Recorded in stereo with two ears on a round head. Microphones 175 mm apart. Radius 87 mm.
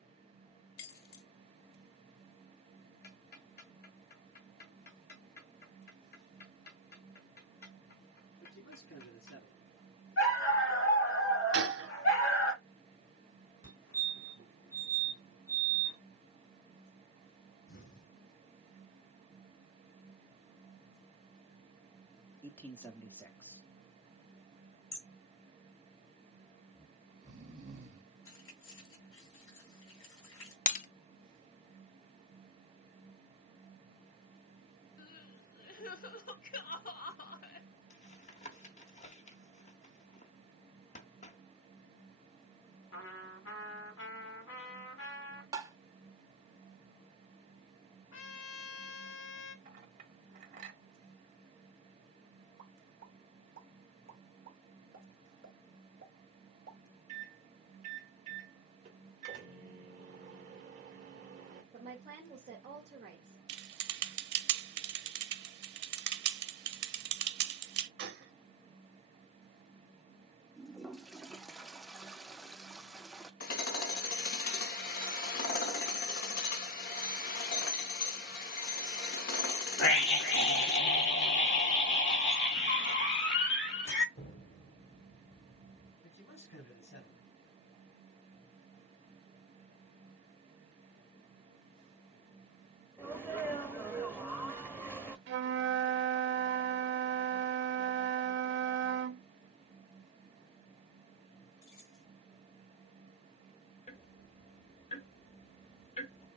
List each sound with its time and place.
0.8 s keys jangling: 50° left (ahead or behind), 0.5 m
3.0 s ticking: 55° left (ahead or behind), 1.9 m
8.4 s a man speaking: 55° left (ahead or behind), 3 m
10.2 s a dog barking: 75° left (ahead or behind), 2.5 m
11.5 s a gunshot: 70° right (ahead or behind), 2.5 m
13.6 s a fire alarm: 45° left (ahead or behind), 4 m
17.7 s an explosion: 50° left (ahead or behind), 2.5 m
22.4 s a man speaking: 10° left (ahead or behind), 1.0 m
24.9 s hammering: 75° left (ahead or behind), 3.5 m
26.8 s snoring: 40° right (ahead or behind), 1.6 m
28.2 s keys jangling: 80° left, 3 m
30.7 s breaking glass: 40° left (ahead or behind), 0.5 m
35.0 s crying: 45° left (ahead or behind), 0.7 m
37.9 s tapping: 40° left (ahead or behind), 1.0 m
42.9 s a trumpet: 70° left (ahead or behind), 2.5 m
45.5 s tapping: 15° right (ahead or behind), 0.9 m
48.1 s a trumpet: 70° left (ahead or behind), 0.9 m
49.6 s a clink: 40° right (ahead or behind), 1.3 m
52.6 s a pop: 50° right (ahead or behind), 2.5 m
57.1 s a microwave: 40° right (ahead or behind), 1.7 m
61.7 s a woman speaking: 40° right (ahead or behind), 1.6 m
63.5 s typing on a keyboard: 60° right (ahead or behind), 0.7 m
68.0 s a gunshot: 50° right (ahead or behind), 1.2 m
70.6 s a toilet flushing: centre (ahead or behind), 0.6 m
73.4 s hammering: 50° left (ahead or behind), 0.8 m
79.8 s a scream: 65° left (ahead or behind), 1.7 m
84.2 s an explosion: 60° left (ahead or behind), 2.5 m
86.0 s a man speaking: 60° left (ahead or behind), 3.5 m
93.0 s a sneeze: 10° left (ahead or behind), 0.7 m
95.3 s a flute: 65° right (ahead or behind), 0.6 m
101.6 s keys jangling: 55° left (ahead or behind), 3 m
103.9 s ticking: 30° left (ahead or behind), 0.8 m